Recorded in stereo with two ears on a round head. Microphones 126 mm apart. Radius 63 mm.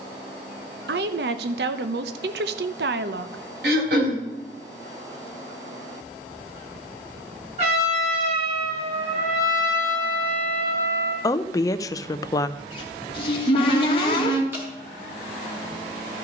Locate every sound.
0.9 s a woman speaking: 85° right, 0.8 m
3.6 s throat clearing: 80° right, 3.5 m
7.6 s a trumpet: 45° right (ahead or behind), 5.5 m
11.2 s a woman speaking: 25° left (ahead or behind), 0.6 m
12.6 s a cupboard door: 40° left (ahead or behind), 2 m
14.5 s dripping: 15° right (ahead or behind), 3.5 m